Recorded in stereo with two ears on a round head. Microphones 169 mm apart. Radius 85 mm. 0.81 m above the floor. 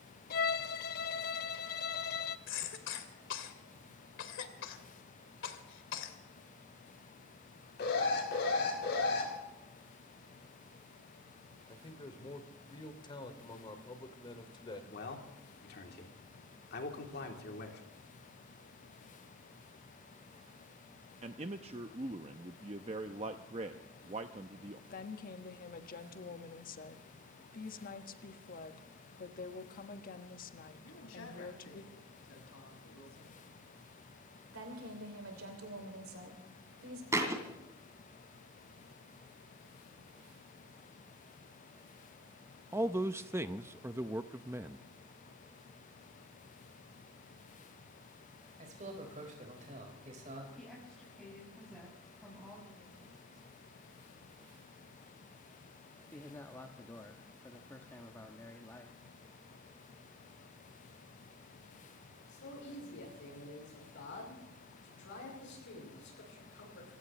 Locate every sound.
0.3 s a violin: 50° left (ahead or behind), 0.7 m
2.5 s a cough: 70° left (ahead or behind), 2.5 m
7.8 s an alarm: 60° left (ahead or behind), 7 m
11.7 s a man speaking: 25° left (ahead or behind), 2.5 m
14.9 s a man speaking: 50° left (ahead or behind), 3 m
21.2 s a man speaking: 30° right (ahead or behind), 0.6 m
24.9 s a woman speaking: 45° left (ahead or behind), 1.4 m
30.8 s a man speaking: 85° left, 5.5 m
34.5 s a woman speaking: 75° right (ahead or behind), 3 m
37.1 s a thud: 15° right (ahead or behind), 2 m
42.7 s a man speaking: 15° right (ahead or behind), 0.6 m
48.6 s a man speaking: 40° right (ahead or behind), 4 m
50.5 s a woman speaking: centre (ahead or behind), 6.5 m
56.1 s a man speaking: 15° left (ahead or behind), 1.2 m
62.3 s a man speaking: 65° left (ahead or behind), 9.5 m